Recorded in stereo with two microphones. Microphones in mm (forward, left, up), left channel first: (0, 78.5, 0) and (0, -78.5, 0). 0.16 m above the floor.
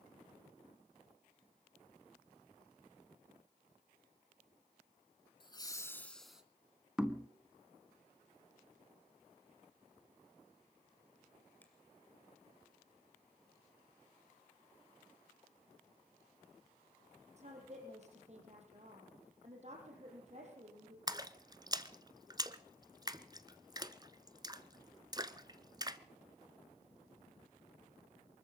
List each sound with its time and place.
5.4 s laughter: 30° left (ahead or behind), 2 m; by 6.4 s 5° right (ahead or behind), 1.9 m
7.0 s knocking: 5° right (ahead or behind), 1.1 m
11.6 s a finger snap: 10° left (ahead or behind), 3.5 m
17.4 s a woman speaking: 45° right (ahead or behind), 5 m
21.1 s a splash: 25° right (ahead or behind), 0.9 m